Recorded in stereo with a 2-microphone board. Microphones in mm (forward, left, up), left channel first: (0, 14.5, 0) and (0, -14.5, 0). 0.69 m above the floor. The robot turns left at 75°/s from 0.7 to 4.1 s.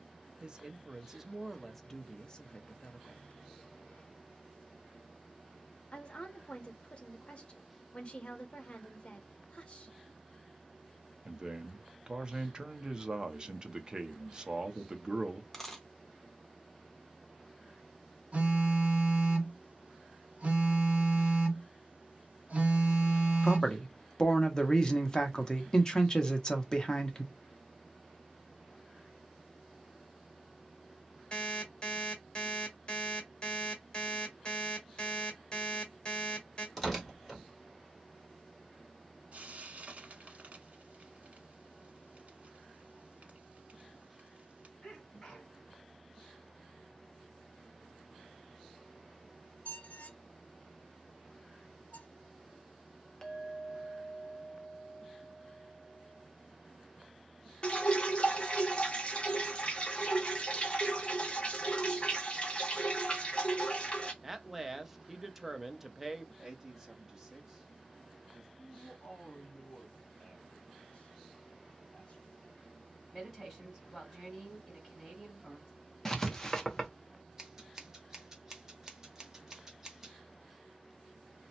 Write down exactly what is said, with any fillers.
This inference is more or less dubious and hypothetical. I was on the point of putting the question when she held up her hand and said, "Hush." And then Tarzan turned his eyes into the cave and saw that the girl property, born of the reasoning faculty, entrenches itself behind com- At last, he determined to pay eighteen seventy-six. Who are your parents? Asked Rebecca. Meditations while journeying in a Canadian forest.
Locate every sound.
0.4 s a man speaking: 110° right, 0.5 m; by 3.2 s 60° left, 0.5 m
5.9 s a woman speaking: 40° left (ahead or behind), 0.8 m
11.2 s a man speaking: 25° right (ahead or behind), 0.6 m
15.5 s a dropped coin: 15° left (ahead or behind), 0.6 m
18.3 s a phone buzzing: 50° right (ahead or behind), 0.7 m
23.4 s a man speaking: 25° left (ahead or behind), 0.8 m
31.3 s an alarm clock: 40° left (ahead or behind), 1.3 m
36.8 s tearing paper: 5° left (ahead or behind), 1.4 m
39.3 s frying: 55° right (ahead or behind), 0.9 m
44.8 s a sneeze: 20° left (ahead or behind), 1.7 m
49.6 s a squeak: 55° left (ahead or behind), 0.5 m
53.2 s a clink: 20° left (ahead or behind), 0.5 m
57.6 s dripping: 40° left (ahead or behind), 0.7 m
64.2 s a man speaking: 10° right (ahead or behind), 0.5 m
66.4 s a man speaking: 15° right (ahead or behind), 0.7 m
68.6 s a man speaking: 45° left (ahead or behind), 1.4 m
73.1 s a woman speaking: 5° left (ahead or behind), 1.5 m
76.0 s writing: 20° left (ahead or behind), 0.6 m
77.4 s scissors: 10° right (ahead or behind), 0.8 m